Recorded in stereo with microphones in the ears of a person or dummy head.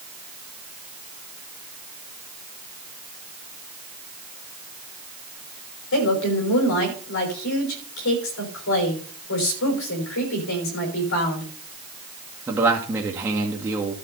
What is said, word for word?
They looked in the moonlight like huge cakes of clay, where spooks and creepy things might be found. The black-mitted hand of the old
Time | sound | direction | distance
5.9 | a woman speaking | 70° left (ahead or behind) | 5.5 m
12.5 | a man speaking | 10° right (ahead or behind) | 1.8 m